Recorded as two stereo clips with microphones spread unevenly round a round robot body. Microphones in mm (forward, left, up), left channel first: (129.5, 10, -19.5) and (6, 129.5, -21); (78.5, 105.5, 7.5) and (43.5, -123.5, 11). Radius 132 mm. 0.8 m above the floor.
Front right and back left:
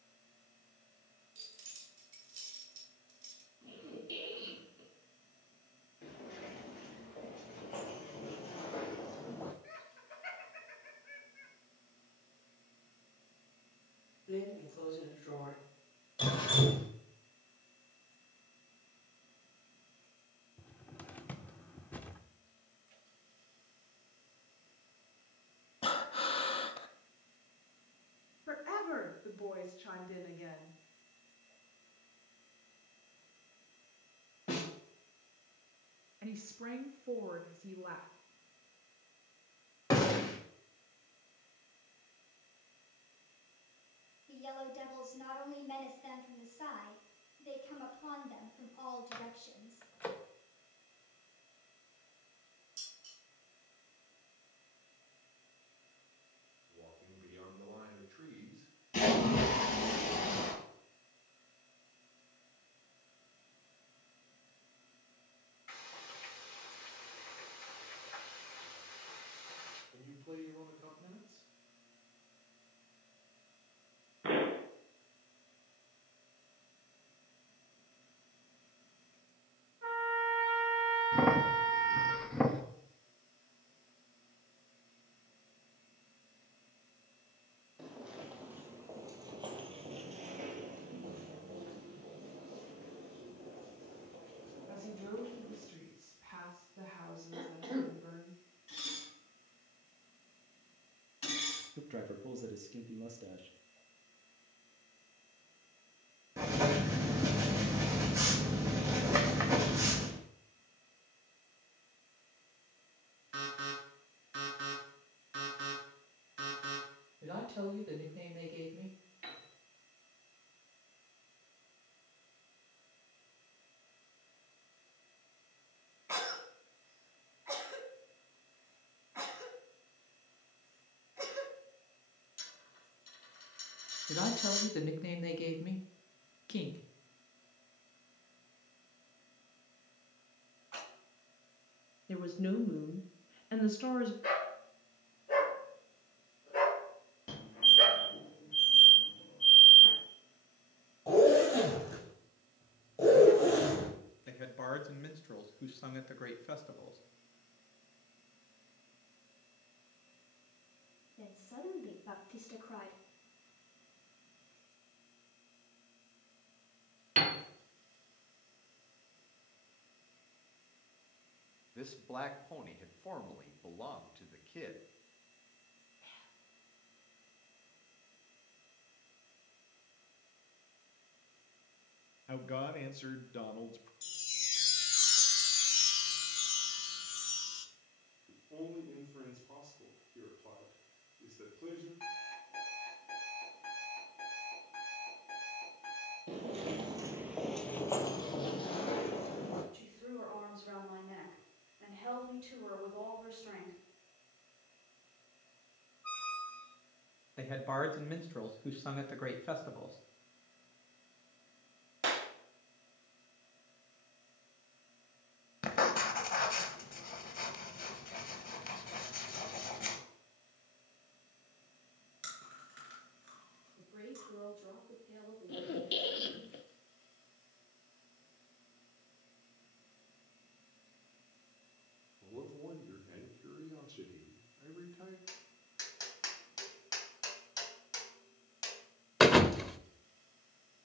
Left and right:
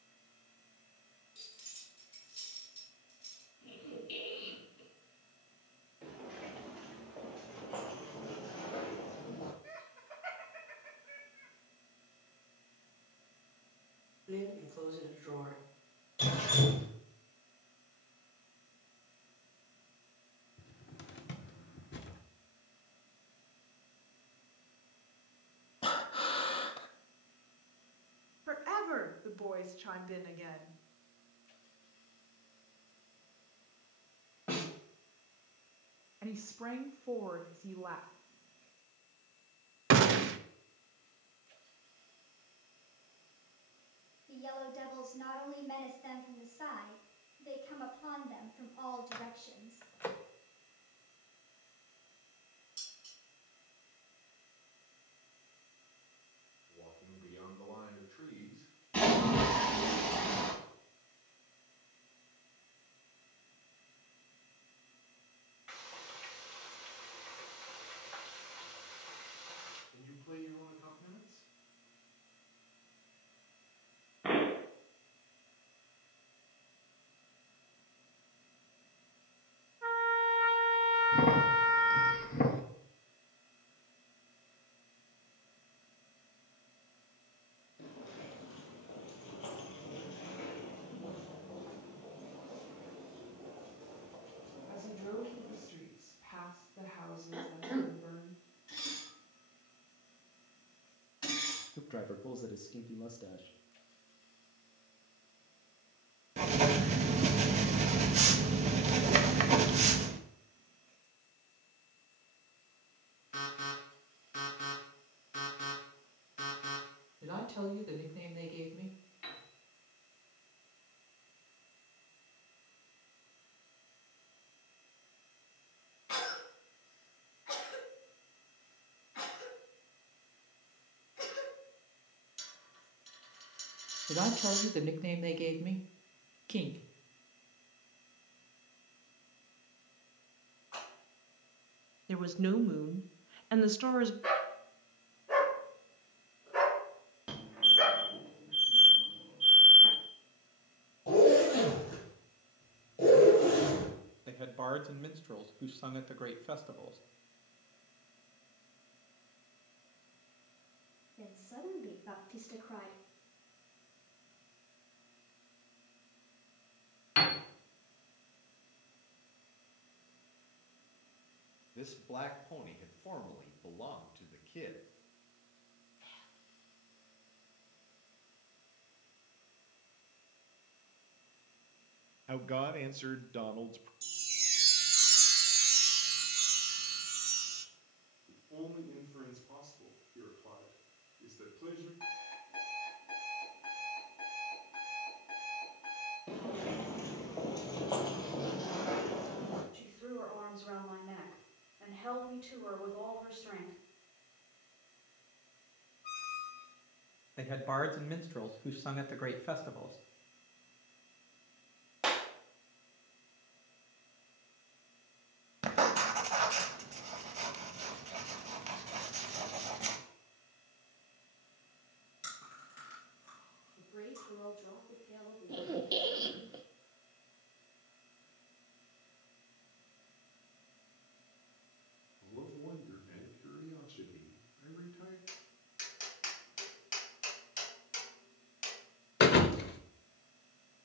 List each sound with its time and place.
1.4 s keys jangling: 155° left, 1.5 m
3.6 s a squeak: 65° left, 2.5 m
6.0 s footsteps: 15° right, 4 m; by 9.5 s 35° left, 1.5 m
9.6 s laughter: 20° right, 4 m
14.3 s a drawer: 20° right, 3 m
16.2 s dripping: 20° left, 2 m
20.6 s a cupboard door: 35° left, 0.8 m
25.8 s breathing: 15° left, 0.7 m
28.5 s a woman speaking: 80° right, 1.1 m
34.5 s a snare drum: straight ahead, 5 m
36.2 s a woman speaking: straight behind, 0.6 m
39.9 s a gunshot: 115° right, 0.5 m
44.3 s a woman speaking: 5° left, 4.5 m
49.1 s a microwave: 20° left, 0.7 m
52.8 s dishes clattering: 175° left, 2 m
56.7 s a man speaking: 155° left, 2.5 m
58.9 s a splash: 5° right, 2.5 m
65.7 s frying: 10° right, 4.5 m
69.9 s a man speaking: 80° left, 2 m
74.2 s a pop: 175° left, 1.3 m
79.8 s a trumpet: straight behind, 2 m
81.1 s a crack: 40° left, 1.0 m
87.8 s footsteps: 50° left, 1.8 m; by 95.7 s 175° right, 3.5 m
94.7 s a woman speaking: 155° left, 3 m
97.3 s a cough: straight behind, 0.8 m
98.7 s dishes clattering: 10° left, 4.5 m
101.8 s a man speaking: 145° left, 0.9 m
106.4 s writing: 150° right, 0.5 m
113.3 s an alarm: 145° left, 3 m
117.2 s a woman speaking: 170° right, 2 m
119.2 s a piano: 105° left, 2.5 m
126.1 s a cough: 60° left, 2 m
132.4 s a dropped coin: 10° right, 3.5 m
134.1 s a woman speaking: 40° right, 1.0 m
140.7 s scissors: 130° left, 4 m
142.1 s a woman speaking: 95° right, 0.6 m
144.2 s a dog barking: 5° right, 4 m
147.3 s a fire alarm: 15° right, 2.5 m
151.1 s a zipper: 30° left, 3.5 m
154.3 s a man speaking: 30° right, 0.9 m
161.2 s a woman speaking: 5° left, 5 m
167.2 s a piano: 95° left, 1.6 m
171.8 s a man speaking: 35° left, 1.1 m
176.0 s whispering: 20° left, 0.8 m
182.3 s a man speaking: 55° right, 0.6 m
184.0 s a chime: 45° right, 0.7 m
188.3 s a man speaking: 165° right, 1.5 m
192.0 s an alarm clock: 10° left, 4 m
196.3 s footsteps: 165° left, 1.1 m; by 199.6 s 5° left, 1.9 m
199.7 s a woman speaking: 175° left, 3 m
206.0 s a squeak: 35° left, 0.6 m
207.4 s a man speaking: 20° left, 0.9 m
212.0 s a clap: 175° left, 0.6 m
215.6 s writing: 45° right, 0.8 m
222.2 s chewing: 145° left, 3.5 m
223.8 s a woman speaking: 135° left, 2 m
225.5 s a squeak: 25° right, 0.7 m
232.2 s a man speaking: 70° left, 1.9 m
235.3 s tapping: 25° left, 2 m
239.2 s a thud: 45° left, 0.7 m